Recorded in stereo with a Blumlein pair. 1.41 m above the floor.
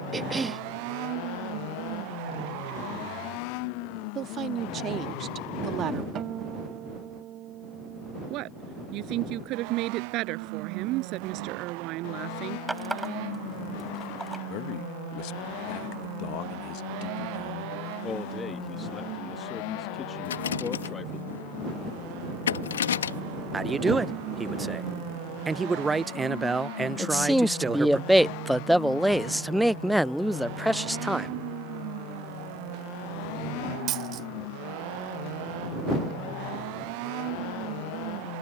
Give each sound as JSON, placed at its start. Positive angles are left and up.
{"t": 0.1, "sound": "a cough", "azimuth_deg": -10}
{"t": 4.2, "sound": "a woman speaking", "azimuth_deg": -30}
{"t": 6.2, "sound": "a guitar", "azimuth_deg": -30}
{"t": 8.3, "sound": "a woman speaking", "azimuth_deg": -40}
{"t": 12.7, "sound": "a running tap", "azimuth_deg": -5}
{"t": 14.5, "sound": "a man speaking", "azimuth_deg": 40}
{"t": 18.0, "sound": "a man speaking", "azimuth_deg": 20}
{"t": 20.2, "sound": "a rattle", "azimuth_deg": 65}
{"t": 23.5, "sound": "a man speaking", "azimuth_deg": -10}
{"t": 27.0, "sound": "a man speaking", "azimuth_deg": 0}
{"t": 33.9, "sound": "a dropped coin", "azimuth_deg": -30}